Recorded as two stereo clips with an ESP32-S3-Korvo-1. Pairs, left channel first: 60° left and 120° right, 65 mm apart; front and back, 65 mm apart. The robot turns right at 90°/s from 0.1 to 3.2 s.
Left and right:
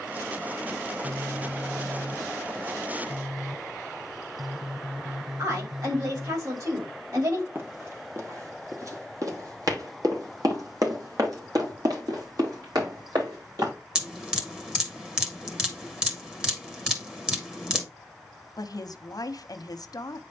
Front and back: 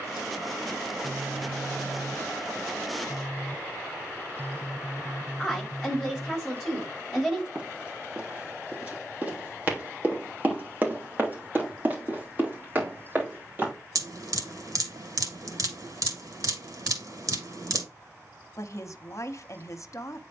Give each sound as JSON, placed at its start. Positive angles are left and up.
{"t": 0.8, "sound": "a phone buzzing", "azimuth_deg": 105, "distance_m": 0.5}
{"t": 5.4, "sound": "a woman speaking", "azimuth_deg": -90, "distance_m": 4.0}
{"t": 7.5, "sound": "running footsteps", "azimuth_deg": -120, "distance_m": 1.9}
{"t": 13.9, "sound": "dripping", "azimuth_deg": 160, "distance_m": 1.9}
{"t": 18.6, "sound": "a woman speaking", "azimuth_deg": 40, "distance_m": 0.9}